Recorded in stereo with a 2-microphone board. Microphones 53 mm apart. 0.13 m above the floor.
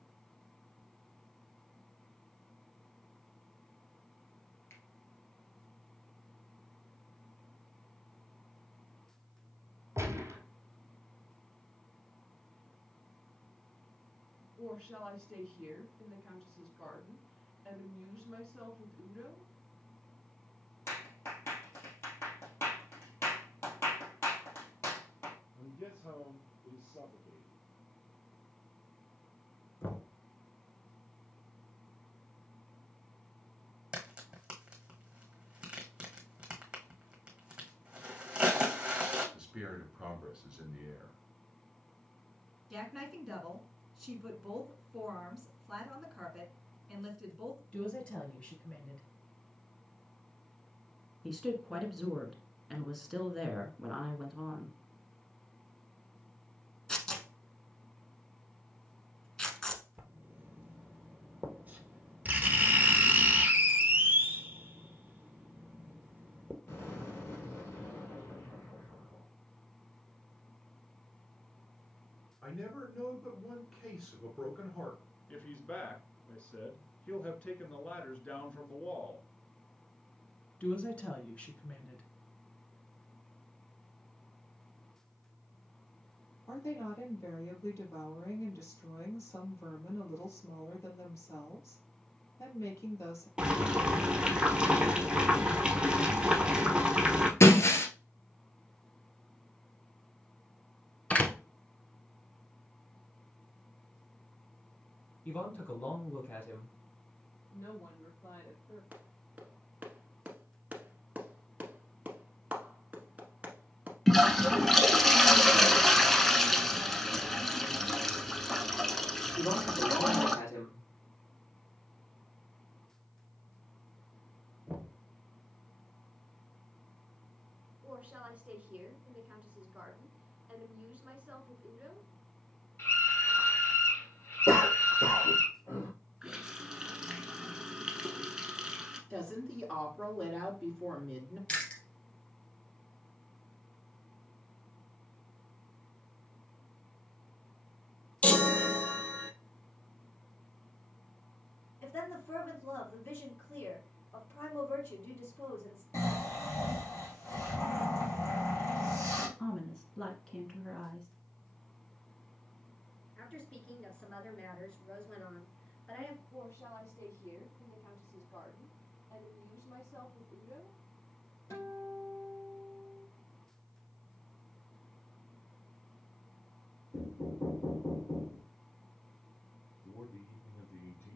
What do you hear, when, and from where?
4.7 s a finger snap: 55° left (ahead or behind), 1.9 m
10.0 s a gunshot: 60° right (ahead or behind), 1.5 m
14.6 s a woman speaking: 10° left (ahead or behind), 1.7 m
20.9 s a clap: 55° left (ahead or behind), 2.5 m
25.6 s a man speaking: 50° left (ahead or behind), 1.6 m
29.8 s knocking: 40° left (ahead or behind), 0.9 m
33.9 s a crack: 20° right (ahead or behind), 1.3 m
39.3 s a man speaking: 15° right (ahead or behind), 1.7 m
42.7 s a woman speaking: 5° right (ahead or behind), 1.4 m
47.7 s a woman speaking: 25° left (ahead or behind), 2.5 m
51.2 s a woman speaking: centre (ahead or behind), 1.2 m
56.9 s tearing paper: 15° left (ahead or behind), 1.0 m
60.0 s writing: 30° right (ahead or behind), 1.1 m
66.7 s an explosion: 55° left (ahead or behind), 3 m
72.4 s a man speaking: 10° left (ahead or behind), 1.8 m
75.3 s a man speaking: 25° left (ahead or behind), 1.5 m
80.6 s a woman speaking: 25° left (ahead or behind), 1.3 m
86.5 s a woman speaking: 65° left (ahead or behind), 3 m
93.4 s boiling: 15° right (ahead or behind), 1.0 m
97.4 s breaking glass: 60° left (ahead or behind), 0.9 m
101.1 s a door slam: 25° left (ahead or behind), 0.8 m
105.2 s a man speaking: 35° left (ahead or behind), 3 m
107.5 s a woman speaking: 55° left (ahead or behind), 3 m
108.9 s a clap: 30° right (ahead or behind), 1.1 m
114.1 s a toilet flushing: 5° left (ahead or behind), 0.5 m
119.4 s a man speaking: 70° left (ahead or behind), 3.5 m
124.7 s knocking: 20° right (ahead or behind), 1.6 m
127.8 s a woman speaking: 25° right (ahead or behind), 1.3 m
132.8 s a scream: 50° left (ahead or behind), 2.5 m
134.5 s a cough: 60° left (ahead or behind), 3.5 m
136.2 s a running tap: 15° right (ahead or behind), 0.8 m
139.1 s a woman speaking: 10° left (ahead or behind), 2 m
141.5 s chewing: 25° left (ahead or behind), 2.5 m
148.2 s a chime: 25° left (ahead or behind), 0.5 m
151.8 s a woman speaking: 50° left (ahead or behind), 3 m
155.9 s snoring: 55° left (ahead or behind), 2.5 m
159.2 s a woman speaking: 10° left (ahead or behind), 1.3 m
163.2 s a woman speaking: 20° left (ahead or behind), 2 m
166.3 s a woman speaking: 55° left (ahead or behind), 4 m
171.5 s a guitar: 60° left (ahead or behind), 3 m
176.9 s knocking: 70° left (ahead or behind), 3 m
179.8 s a man speaking: 35° left (ahead or behind), 3.5 m